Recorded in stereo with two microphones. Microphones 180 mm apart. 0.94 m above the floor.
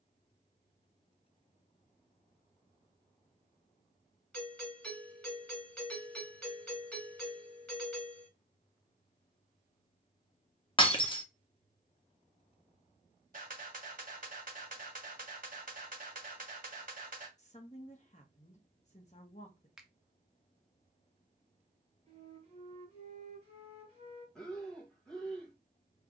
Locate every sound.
4.3 s a doorbell: 5° left (ahead or behind), 2.0 m
10.8 s breaking glass: 30° left (ahead or behind), 0.6 m
13.3 s a camera shutter: 50° right (ahead or behind), 1.1 m
17.4 s a woman speaking: 45° left (ahead or behind), 0.7 m
19.8 s a finger snap: 5° right (ahead or behind), 0.5 m
22.1 s a flute: 40° right (ahead or behind), 1.6 m
24.4 s breathing: 5° left (ahead or behind), 0.8 m